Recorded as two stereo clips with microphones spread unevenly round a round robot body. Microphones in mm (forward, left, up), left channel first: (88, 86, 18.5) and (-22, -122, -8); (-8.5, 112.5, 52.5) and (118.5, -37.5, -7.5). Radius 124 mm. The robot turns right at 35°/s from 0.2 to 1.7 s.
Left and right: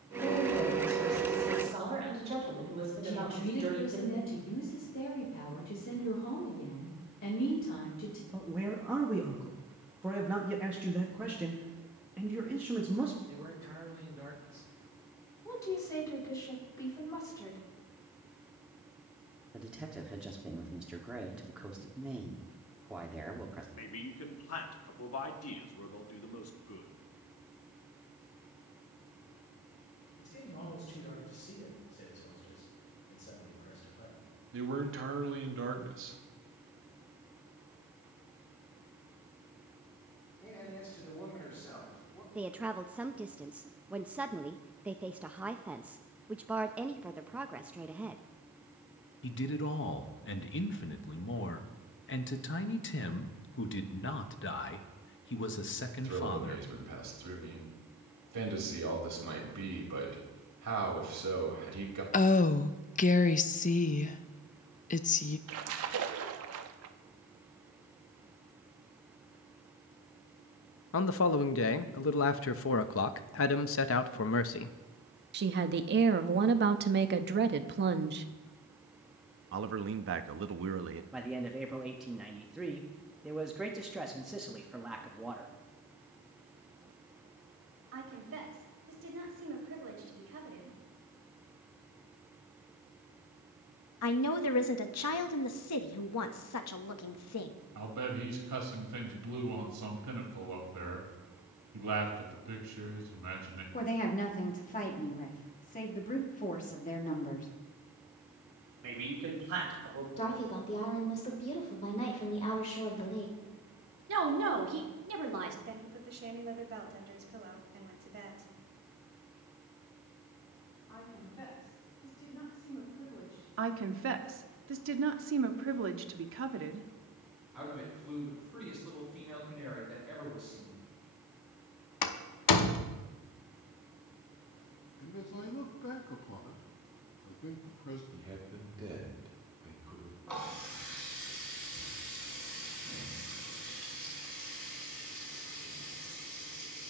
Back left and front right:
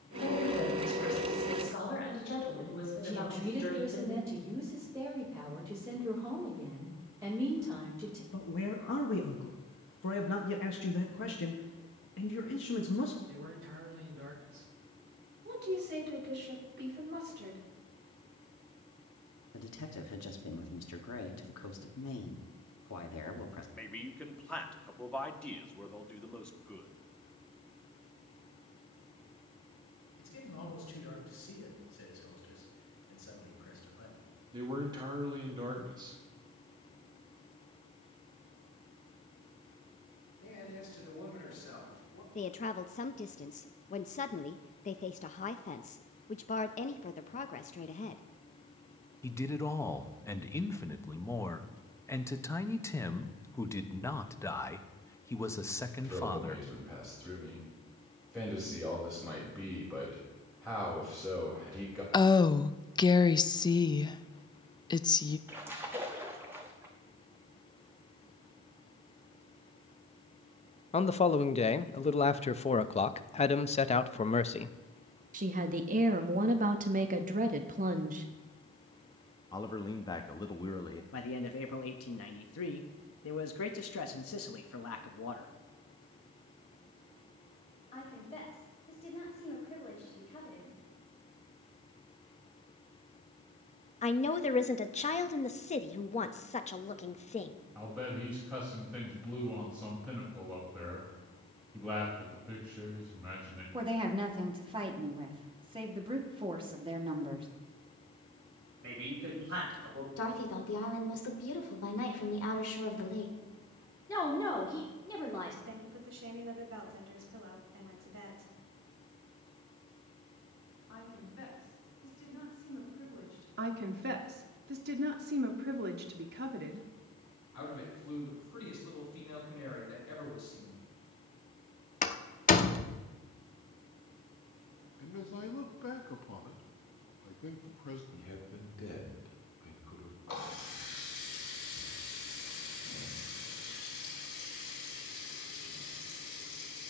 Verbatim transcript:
The scholar and the gentleman who was She pronounced entreated the dirty to prisoner to use his fairy power to send her home again, and meantime to t- But where are we, uncle? For I have not yet asked you that question, and your instruments must. They were entirely in darkness. What do you say to a dish of beef and mustard? The detective had just been with Mister Gray to the coast of Maine. Why there will press. Maybe you can plant a couple of ideas where they'll do the most good. It's getting almost too dark to see it, said his hostess, and suddenly pressed a button. They were entirely in darkness. And as to the woman herself, they had traveled some distance when suddenly they faced a high fence which barred any further progress straight ahead. He did it all, and infinitely more. And to Tiny Tim, who did not die, he was a second father. Passed through me. Fantasy all this might be, but how, if so, had he got... Oh, Gary C. It's you. On the following day, a little after four o'clock, Adam set out for Mercy. She had the air of one about to make a dreaded plunge. Oliver leaned back a little wearily. By the end of April eighteen ninety-three, there was great distress in Sicily for lack of water. I confess, this did not seem a privilege to be coveted. I know there isn't a child in the city who wants such a looking thing. I'll bet he's cussing things blue on some pinnacle up there. He laughed at the pictures, imagining... For they have nothing to fight me with, save the brute force of their numbers. Maybe you could plant a couple... Dorothy thought the island must look beautiful by night from the outer shore of the lake. No, no, he never lies. Then he put the chamois leather belt under his pillow and went to bed. I confess, this did not seem a privilege. I confess, this did not seem a privilege to be coveted. Out of it flew the prettiest little female canary that ever was seen. And as I look back upon it, I think the president had been dead. I could have...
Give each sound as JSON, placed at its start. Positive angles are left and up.
{"t": 0.1, "sound": "a woman speaking", "azimuth_deg": 120, "distance_m": 6.0}
{"t": 3.0, "sound": "a woman speaking", "azimuth_deg": 25, "distance_m": 3.5}
{"t": 8.3, "sound": "a man speaking", "azimuth_deg": 165, "distance_m": 1.4}
{"t": 13.3, "sound": "a man speaking", "azimuth_deg": -45, "distance_m": 7.5}
{"t": 15.4, "sound": "a woman speaking", "azimuth_deg": -15, "distance_m": 7.0}
{"t": 19.5, "sound": "a man speaking", "azimuth_deg": 155, "distance_m": 1.7}
{"t": 23.8, "sound": "a man speaking", "azimuth_deg": 40, "distance_m": 2.0}
{"t": 30.1, "sound": "a man speaking", "azimuth_deg": 125, "distance_m": 8.5}
{"t": 34.5, "sound": "a man speaking", "azimuth_deg": -105, "distance_m": 1.5}
{"t": 40.4, "sound": "a man speaking", "azimuth_deg": 145, "distance_m": 6.5}
{"t": 42.4, "sound": "a woman speaking", "azimuth_deg": 180, "distance_m": 0.6}
{"t": 49.2, "sound": "a man speaking", "azimuth_deg": 40, "distance_m": 1.2}
{"t": 56.0, "sound": "a man speaking", "azimuth_deg": -135, "distance_m": 4.0}
{"t": 62.1, "sound": "a woman speaking", "azimuth_deg": 45, "distance_m": 0.6}
{"t": 65.5, "sound": "a splash", "azimuth_deg": -120, "distance_m": 1.0}
{"t": 70.9, "sound": "a man speaking", "azimuth_deg": 65, "distance_m": 0.7}
{"t": 75.3, "sound": "a woman speaking", "azimuth_deg": -85, "distance_m": 1.0}
{"t": 79.5, "sound": "a man speaking", "azimuth_deg": -150, "distance_m": 0.8}
{"t": 81.1, "sound": "a man speaking", "azimuth_deg": 160, "distance_m": 1.1}
{"t": 87.9, "sound": "a woman speaking", "azimuth_deg": -160, "distance_m": 5.0}
{"t": 94.0, "sound": "a woman speaking", "azimuth_deg": 70, "distance_m": 1.1}
{"t": 97.8, "sound": "a man speaking", "azimuth_deg": -130, "distance_m": 4.5}
{"t": 103.7, "sound": "a woman speaking", "azimuth_deg": 5, "distance_m": 2.0}
{"t": 108.8, "sound": "a man speaking", "azimuth_deg": -95, "distance_m": 5.0}
{"t": 110.2, "sound": "a woman speaking", "azimuth_deg": 130, "distance_m": 3.0}
{"t": 114.1, "sound": "a woman speaking", "azimuth_deg": -145, "distance_m": 2.5}
{"t": 115.7, "sound": "a woman speaking", "azimuth_deg": -70, "distance_m": 4.0}
{"t": 120.9, "sound": "a woman speaking", "azimuth_deg": 140, "distance_m": 7.0}
{"t": 123.6, "sound": "a woman speaking", "azimuth_deg": -85, "distance_m": 1.4}
{"t": 127.5, "sound": "a man speaking", "azimuth_deg": 155, "distance_m": 8.5}
{"t": 132.0, "sound": "a door slam", "azimuth_deg": 80, "distance_m": 1.0}
{"t": 135.0, "sound": "a man speaking", "azimuth_deg": 110, "distance_m": 1.2}
{"t": 138.1, "sound": "a man speaking", "azimuth_deg": 170, "distance_m": 3.0}
{"t": 140.3, "sound": "a running tap", "azimuth_deg": 150, "distance_m": 5.5}